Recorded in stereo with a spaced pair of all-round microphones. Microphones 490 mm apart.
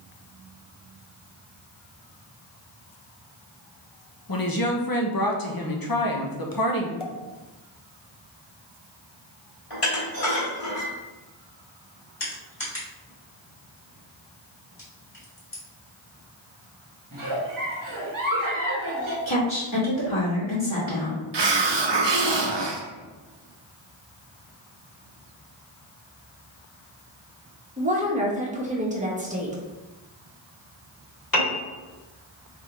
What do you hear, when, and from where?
4.3 s a woman speaking: 45° left (ahead or behind), 0.8 m
7.0 s a pop: 75° left (ahead or behind), 0.7 m
9.7 s dishes clattering: 45° left (ahead or behind), 2 m
12.2 s crushing: 55° left (ahead or behind), 2.5 m
17.1 s a giggle: 40° right (ahead or behind), 0.9 m
19.2 s a woman speaking: 60° left (ahead or behind), 2.0 m
21.3 s a hiss: 60° right (ahead or behind), 0.6 m
27.8 s a woman speaking: 15° right (ahead or behind), 1.1 m
31.3 s a piano: 45° left (ahead or behind), 2 m